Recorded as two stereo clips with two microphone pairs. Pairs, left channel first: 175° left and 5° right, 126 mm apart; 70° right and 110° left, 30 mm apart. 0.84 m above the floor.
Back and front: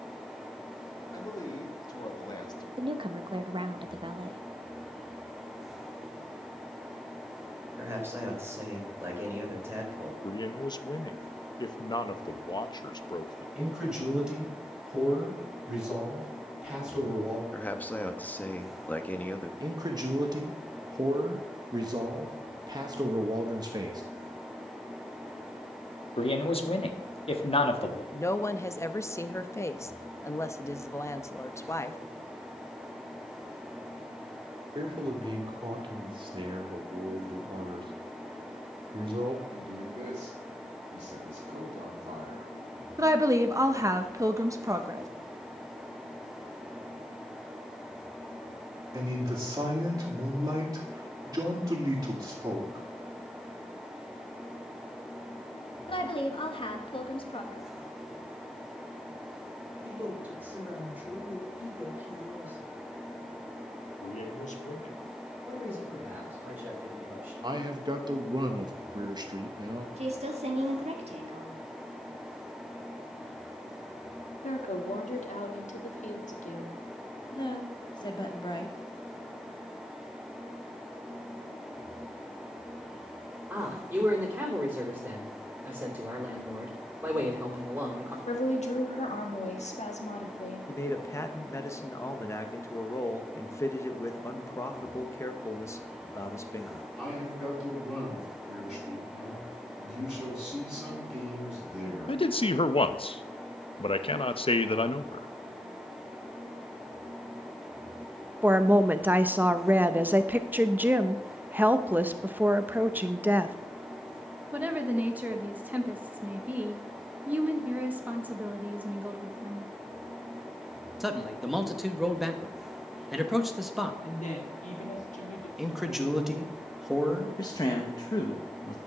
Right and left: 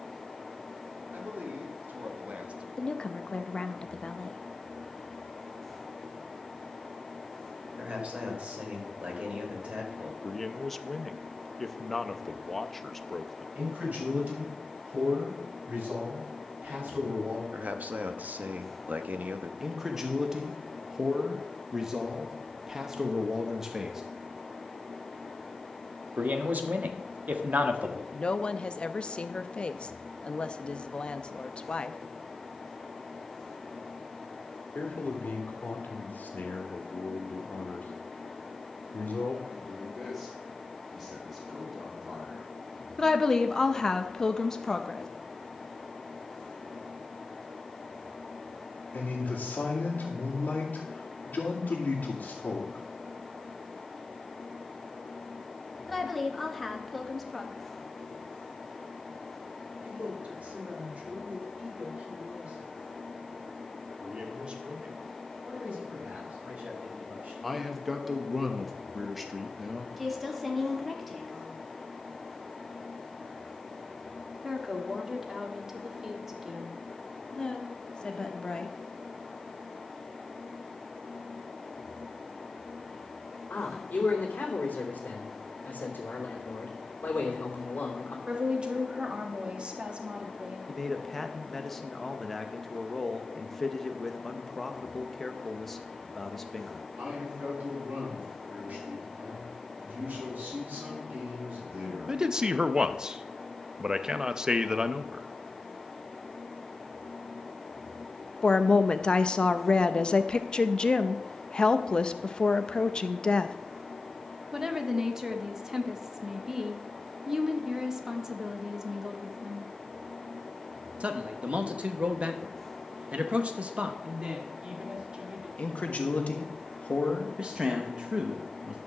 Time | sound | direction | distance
1.1 | a man speaking | 120° left | 2.5 m
2.8 | a woman speaking | 25° right | 0.7 m
7.8 | a man speaking | 65° left | 3 m
10.2 | a man speaking | 150° right | 0.6 m
13.6 | a man speaking | 80° left | 4.5 m
17.5 | a man speaking | 105° left | 0.9 m
19.6 | a man speaking | 45° left | 0.9 m
26.2 | a man speaking | 140° left | 1.2 m
28.1 | a woman speaking | 120° right | 0.6 m
34.8 | a man speaking | 50° right | 1.9 m
39.5 | a man speaking | 40° left | 2.5 m
43.0 | a woman speaking | 20° right | 0.6 m
48.9 | a man speaking | 65° right | 2 m
55.9 | a woman speaking | 155° right | 1.3 m
59.8 | a woman speaking | 75° left | 3 m
64.0 | a man speaking | 165° left | 1.9 m
65.4 | a man speaking | 75° left | 5 m
67.4 | a man speaking | 25° left | 1.0 m
70.0 | a woman speaking | 25° left | 2.0 m
74.4 | a woman speaking | 170° right | 1.6 m
77.3 | a woman speaking | 130° right | 1.4 m
83.5 | a man speaking | 75° right | 3 m
88.3 | a woman speaking | 165° left | 1.6 m
90.7 | a man speaking | 145° right | 0.9 m
97.0 | a man speaking | 85° left | 6.5 m
102.1 | a man speaking | 175° left | 0.6 m
108.4 | a woman speaking | 65° right | 0.6 m
114.5 | a woman speaking | 60° left | 0.9 m
121.0 | a man speaking | 85° left | 1.1 m
124.0 | a woman speaking | 170° left | 1.5 m
125.6 | a man speaking | 90° right | 1.3 m
127.4 | a man speaking | 145° left | 1.0 m